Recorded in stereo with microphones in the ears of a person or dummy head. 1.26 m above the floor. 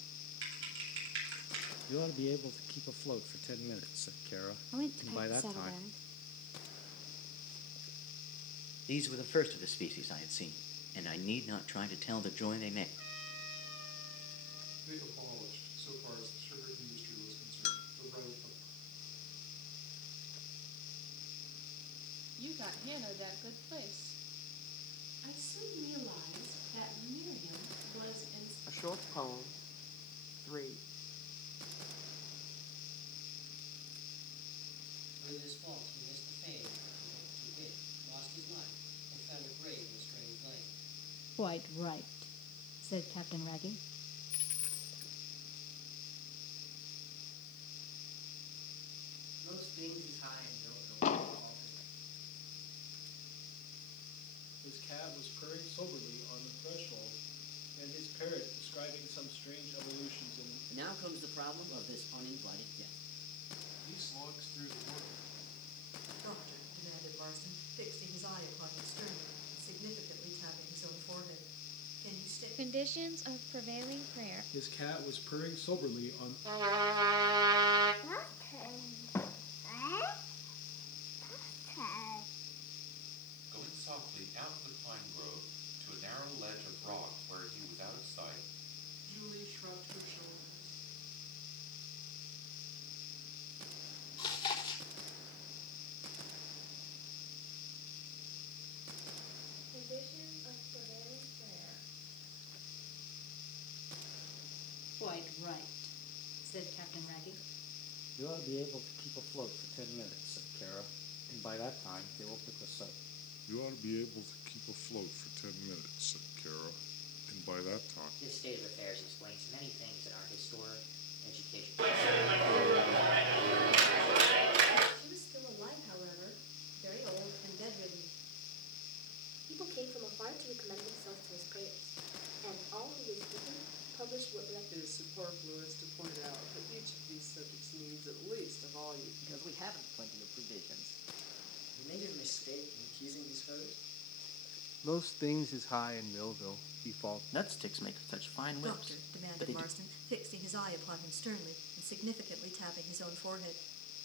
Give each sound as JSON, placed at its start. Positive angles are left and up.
{"t": 0.4, "sound": "typing on a keyboard", "side_deg": -80, "distance_m": 9.5}
{"t": 1.9, "sound": "a man speaking", "side_deg": 70, "distance_m": 0.5}
{"t": 4.7, "sound": "a woman speaking", "side_deg": -10, "distance_m": 0.6}
{"t": 8.9, "sound": "a man speaking", "side_deg": 40, "distance_m": 1.1}
{"t": 13.0, "sound": "a trumpet", "side_deg": -85, "distance_m": 3.0}
{"t": 14.8, "sound": "a man speaking", "side_deg": -70, "distance_m": 8.0}
{"t": 17.6, "sound": "a bell", "side_deg": 45, "distance_m": 0.7}
{"t": 22.4, "sound": "a woman speaking", "side_deg": -30, "distance_m": 2.0}
{"t": 25.2, "sound": "a woman speaking", "side_deg": -90, "distance_m": 7.5}
{"t": 28.7, "sound": "a woman speaking", "side_deg": 20, "distance_m": 1.0}
{"t": 35.2, "sound": "a man speaking", "side_deg": -50, "distance_m": 7.0}
{"t": 41.4, "sound": "a woman speaking", "side_deg": 30, "distance_m": 0.6}
{"t": 44.3, "sound": "a dropped coin", "side_deg": 50, "distance_m": 1.2}
{"t": 49.4, "sound": "a man speaking", "side_deg": -65, "distance_m": 9.5}
{"t": 51.0, "sound": "an explosion", "side_deg": 45, "distance_m": 0.8}
{"t": 54.6, "sound": "a man speaking", "side_deg": 50, "distance_m": 5.0}
{"t": 60.7, "sound": "a man speaking", "side_deg": -65, "distance_m": 2.0}
{"t": 63.8, "sound": "a man speaking", "side_deg": 25, "distance_m": 4.0}
{"t": 66.2, "sound": "a woman speaking", "side_deg": -85, "distance_m": 6.0}
{"t": 72.6, "sound": "a woman speaking", "side_deg": -45, "distance_m": 0.6}
{"t": 74.5, "sound": "a man speaking", "side_deg": 70, "distance_m": 1.7}
{"t": 76.5, "sound": "a trumpet", "side_deg": -25, "distance_m": 2.0}
{"t": 78.0, "sound": "a child speaking", "side_deg": 15, "distance_m": 0.6}
{"t": 83.5, "sound": "a man speaking", "side_deg": -50, "distance_m": 7.5}
{"t": 89.1, "sound": "a woman speaking", "side_deg": -75, "distance_m": 9.0}
{"t": 94.2, "sound": "chewing", "side_deg": 30, "distance_m": 4.0}
{"t": 99.7, "sound": "a woman speaking", "side_deg": -45, "distance_m": 4.0}
{"t": 105.0, "sound": "a woman speaking", "side_deg": 55, "distance_m": 3.0}
{"t": 108.2, "sound": "a man speaking", "side_deg": 15, "distance_m": 1.5}
{"t": 113.5, "sound": "a man speaking", "side_deg": 70, "distance_m": 0.7}
{"t": 118.2, "sound": "a man speaking", "side_deg": 35, "distance_m": 3.0}
{"t": 121.8, "sound": "a clap", "side_deg": -75, "distance_m": 7.5}
{"t": 124.9, "sound": "a woman speaking", "side_deg": -85, "distance_m": 5.5}
{"t": 129.5, "sound": "a woman speaking", "side_deg": -20, "distance_m": 4.0}
{"t": 134.7, "sound": "a woman speaking", "side_deg": -20, "distance_m": 3.0}
{"t": 139.2, "sound": "a man speaking", "side_deg": -15, "distance_m": 1.5}
{"t": 141.7, "sound": "a man speaking", "side_deg": 75, "distance_m": 5.5}
{"t": 144.8, "sound": "a man speaking", "side_deg": 15, "distance_m": 0.6}
{"t": 147.3, "sound": "a man speaking", "side_deg": 35, "distance_m": 1.0}
{"t": 148.6, "sound": "a woman speaking", "side_deg": -80, "distance_m": 1.8}